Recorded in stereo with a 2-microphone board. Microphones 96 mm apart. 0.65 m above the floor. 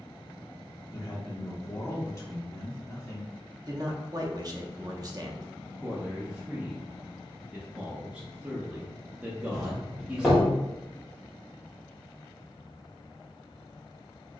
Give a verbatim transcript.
What happened to a quarrel between them? Nothing. Did not quite wish it, you understand. Corollary three. It follows, thirdly, that God is...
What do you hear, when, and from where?
0.9 s a man speaking: 30° left (ahead or behind), 1.2 m
3.7 s a man speaking: 40° right (ahead or behind), 0.7 m
5.8 s a man speaking: 15° right (ahead or behind), 0.6 m
9.5 s a doorbell: 5° left (ahead or behind), 1.5 m